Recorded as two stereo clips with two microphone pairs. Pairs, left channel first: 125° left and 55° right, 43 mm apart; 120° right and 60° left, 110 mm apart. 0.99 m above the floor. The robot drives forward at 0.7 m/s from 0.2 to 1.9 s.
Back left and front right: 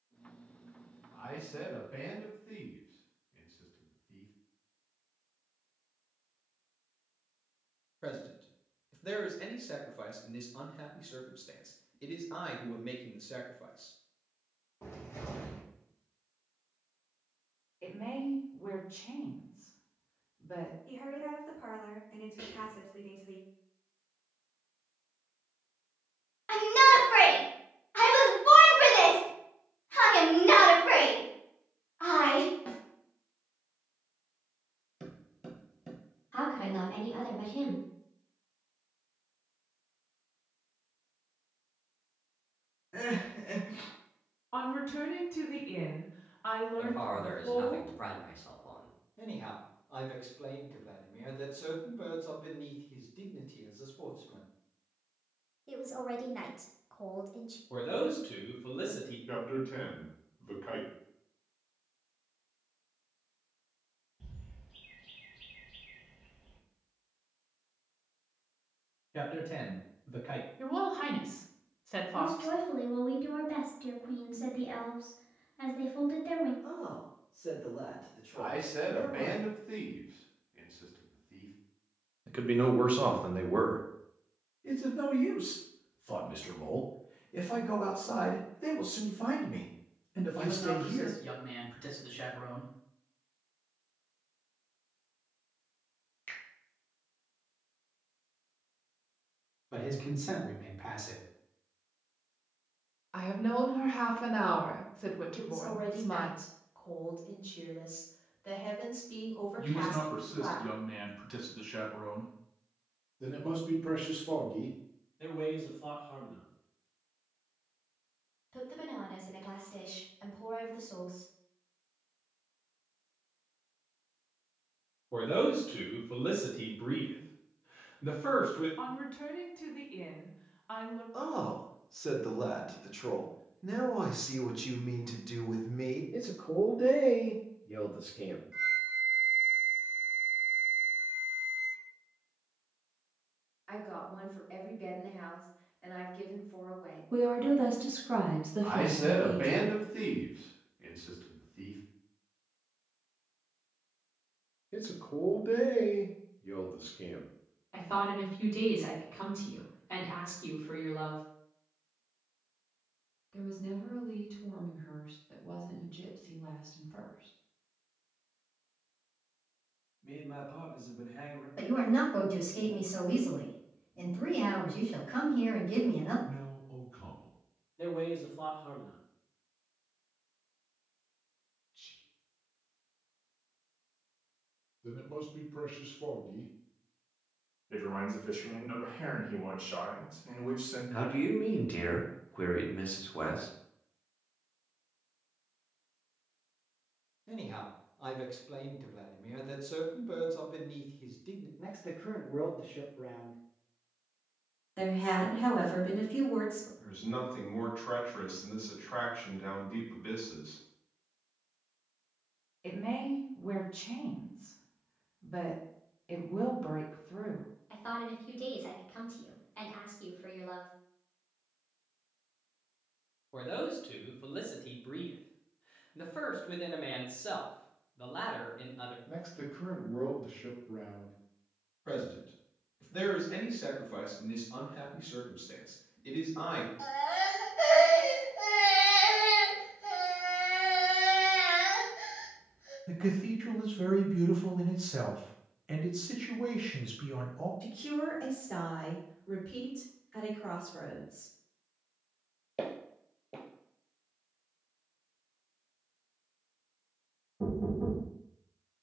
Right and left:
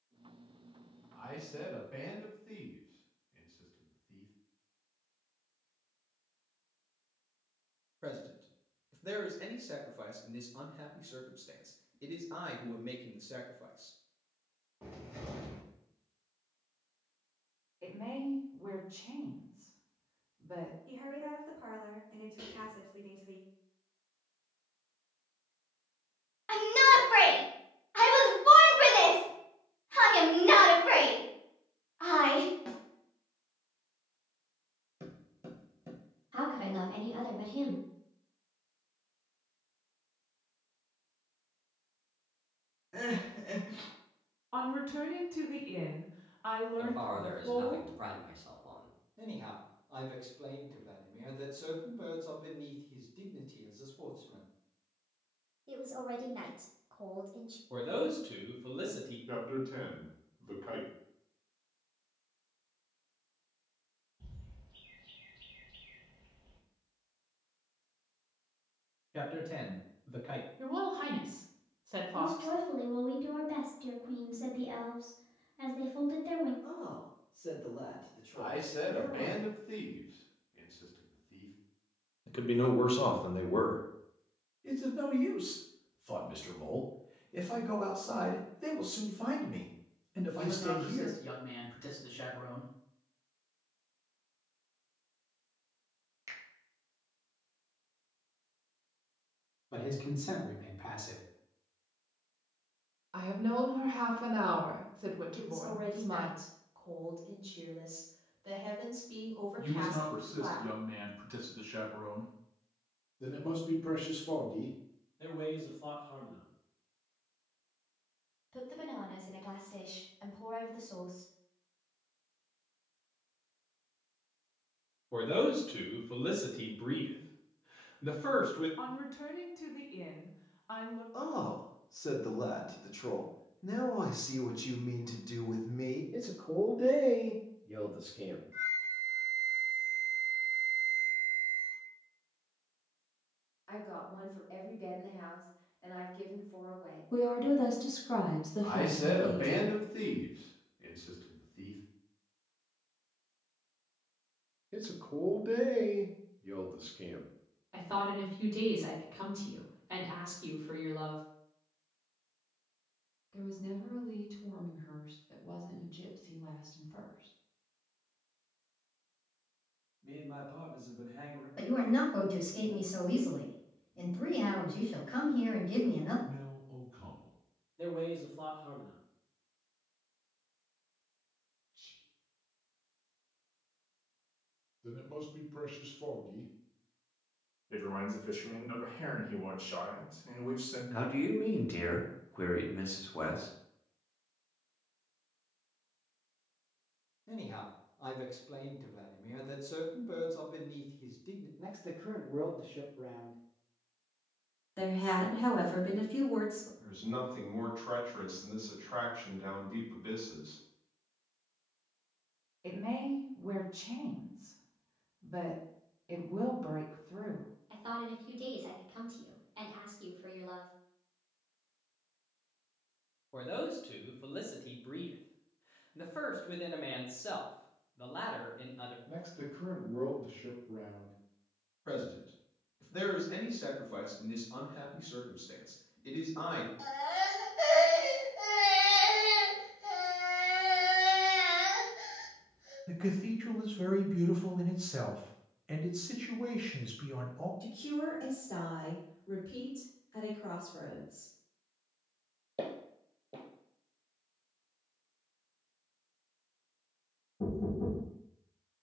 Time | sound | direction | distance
1.1 | a man speaking | 145° left | 1.2 m
8.0 | a man speaking | 70° left | 0.6 m
14.8 | a cupboard door | 135° left | 1.0 m
17.8 | a woman speaking | 125° left | 1.5 m
20.9 | a woman speaking | 110° left | 1.8 m
22.4 | whispering | 120° left | 1.5 m
26.5 | a shout | 170° left | 0.9 m
32.7 | a snare drum | 165° left | 0.5 m
35.0 | footsteps | 65° left | 1.0 m
36.3 | a woman speaking | 100° left | 1.7 m
42.9 | crying | 155° left | 1.1 m
44.5 | a woman speaking | 135° left | 1.2 m
46.8 | a man speaking | 90° left | 0.9 m
49.2 | a man speaking | 110° left | 1.3 m
55.7 | a woman speaking | 35° left | 0.5 m
57.7 | a man speaking | 125° left | 0.8 m
59.3 | a man speaking | 90° left | 1.0 m
64.2 | a bird | 35° left | 0.7 m
69.1 | a man speaking | 145° left | 1.4 m
70.6 | a woman speaking | 50° left | 0.6 m
72.1 | a woman speaking | 125° left | 1.8 m
76.6 | a man speaking | 155° right | 1.4 m
78.3 | a man speaking | 120° right | 0.9 m
82.3 | a man speaking | 110° right | 0.5 m
84.6 | a man speaking | 145° left | 1.0 m
90.3 | a man speaking | straight behind | 1.4 m
96.3 | a finger snap | 110° left | 0.6 m
99.7 | a man speaking | 160° right | 1.1 m
103.1 | a woman speaking | 60° left | 0.6 m
105.3 | a woman speaking | 80° left | 1.3 m
109.6 | a man speaking | 35° left | 0.9 m
113.2 | a man speaking | 155° right | 1.0 m
115.2 | a man speaking | straight behind | 1.9 m
118.5 | a woman speaking | 165° left | 1.7 m
125.1 | a man speaking | 165° left | 1.4 m
128.8 | a woman speaking | 175° right | 0.6 m
131.1 | a man speaking | 155° right | 0.6 m
136.1 | a man speaking | 145° left | 0.7 m
138.5 | a flute | 10° left | 0.6 m
143.7 | a woman speaking | 175° right | 1.6 m
147.1 | a woman speaking | 85° right | 0.7 m
148.6 | a man speaking | 120° right | 1.0 m
154.7 | a man speaking | 140° left | 0.5 m
157.7 | a woman speaking | 125° left | 1.8 m
163.3 | a woman speaking | 175° right | 1.8 m
170.0 | a man speaking | 120° left | 2.0 m
171.6 | a woman speaking | 165° left | 1.6 m
176.2 | a man speaking | 135° left | 1.4 m
177.8 | a man speaking | 125° left | 1.6 m
181.7 | whispering | 35° left | 0.8 m
184.8 | a man speaking | 160° left | 1.0 m
187.7 | a man speaking | 125° right | 1.2 m
190.9 | a man speaking | 175° left | 0.7 m
197.3 | a man speaking | 160° right | 0.7 m
201.6 | a man speaking | 100° left | 1.8 m
204.8 | a woman speaking | 175° left | 1.1 m
206.8 | a man speaking | 115° left | 1.9 m
212.6 | a woman speaking | 70° left | 0.9 m
217.7 | a woman speaking | 80° left | 1.0 m
223.3 | a man speaking | 175° left | 0.7 m
229.1 | a man speaking | 45° left | 1.2 m
231.8 | a man speaking | straight behind | 2.0 m
236.8 | a baby crying | 130° left | 1.3 m
242.9 | a man speaking | 10° right | 0.5 m
247.6 | a woman speaking | 170° right | 1.8 m
252.6 | footsteps | 40° left | 1.4 m
257.4 | knocking | 145° right | 0.8 m